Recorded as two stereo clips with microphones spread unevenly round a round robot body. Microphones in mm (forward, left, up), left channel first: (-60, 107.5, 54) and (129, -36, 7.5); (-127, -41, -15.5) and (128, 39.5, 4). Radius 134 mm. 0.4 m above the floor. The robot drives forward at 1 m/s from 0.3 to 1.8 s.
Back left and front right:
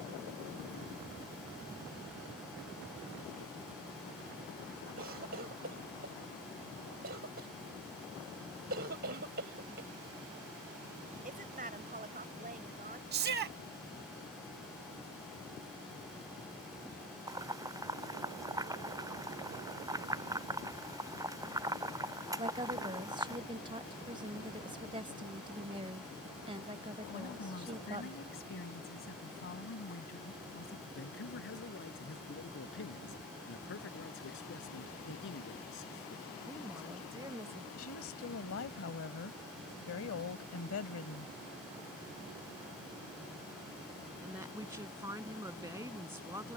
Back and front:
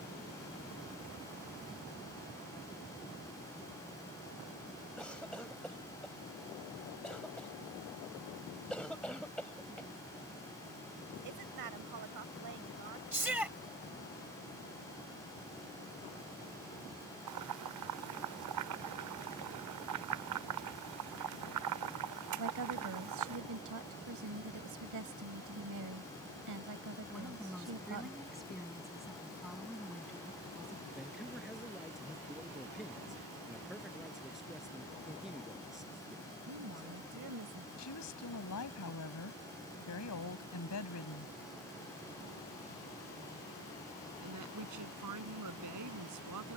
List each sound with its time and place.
5.0 s a cough: 75° right
11.2 s a woman speaking: 10° left
13.1 s a shout: 70° right
17.3 s boiling: 30° left
22.4 s a woman speaking: 25° left
27.1 s a woman speaking: 105° left
30.9 s a man speaking: 105° left
36.5 s a woman speaking: 35° left
37.8 s a woman speaking: straight behind
44.2 s a woman speaking: 40° left